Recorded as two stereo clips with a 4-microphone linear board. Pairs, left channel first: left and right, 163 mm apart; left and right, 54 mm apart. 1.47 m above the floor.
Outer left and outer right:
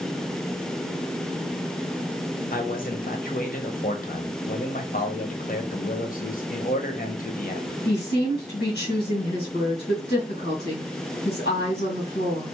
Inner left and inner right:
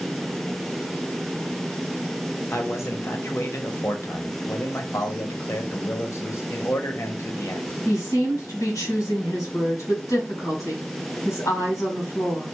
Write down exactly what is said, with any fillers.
I was infatuated aforetime, letting my folly declare the will of youth in order and to the end. He seemed to be choosing his words with difficulty, his eyes on the floor.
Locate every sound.
2.5 s a man speaking: 55° left (ahead or behind), 0.9 m
7.8 s a woman speaking: 70° left (ahead or behind), 1.9 m